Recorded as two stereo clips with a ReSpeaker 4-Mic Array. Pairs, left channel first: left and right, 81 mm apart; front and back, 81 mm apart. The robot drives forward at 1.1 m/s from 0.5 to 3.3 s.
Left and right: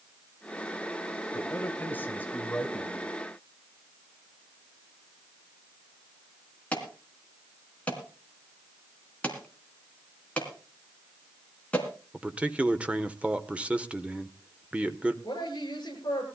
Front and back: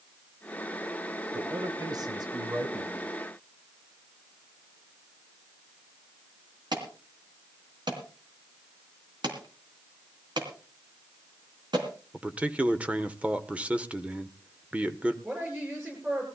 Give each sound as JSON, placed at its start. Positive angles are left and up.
{"t": 1.3, "sound": "a man speaking", "azimuth_deg": 140, "distance_m": 1.5}
{"t": 6.7, "sound": "an alarm", "azimuth_deg": 165, "distance_m": 3.0}
{"t": 12.1, "sound": "a man speaking", "azimuth_deg": -135, "distance_m": 0.8}
{"t": 15.2, "sound": "a woman speaking", "azimuth_deg": 120, "distance_m": 6.5}